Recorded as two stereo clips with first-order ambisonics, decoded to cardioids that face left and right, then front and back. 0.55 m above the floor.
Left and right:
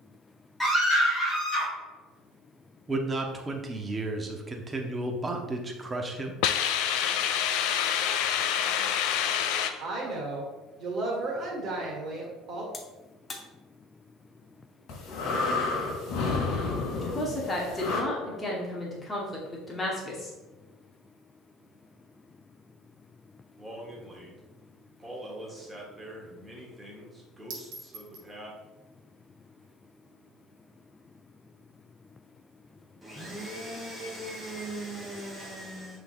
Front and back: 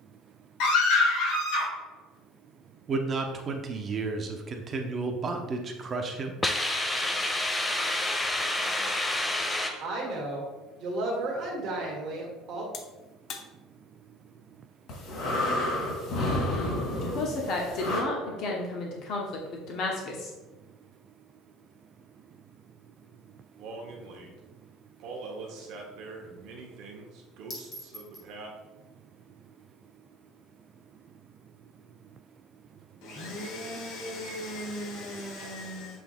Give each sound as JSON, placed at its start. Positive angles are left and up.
{"t": 0.6, "sound": "a scream", "azimuth_deg": 0, "distance_m": 2.5}
{"t": 2.9, "sound": "a man speaking", "azimuth_deg": -150, "distance_m": 0.6}
{"t": 6.4, "sound": "a hiss", "azimuth_deg": 80, "distance_m": 0.5}
{"t": 9.8, "sound": "a woman speaking", "azimuth_deg": -140, "distance_m": 1.9}
{"t": 12.7, "sound": "a crack", "azimuth_deg": 25, "distance_m": 0.7}
{"t": 14.9, "sound": "breathing", "azimuth_deg": 45, "distance_m": 1.7}
{"t": 17.0, "sound": "a woman speaking", "azimuth_deg": 10, "distance_m": 1.0}
{"t": 23.6, "sound": "a man speaking", "azimuth_deg": -170, "distance_m": 1.3}
{"t": 27.5, "sound": "a clink", "azimuth_deg": -65, "distance_m": 1.4}
{"t": 33.0, "sound": "a blender", "azimuth_deg": -5, "distance_m": 1.4}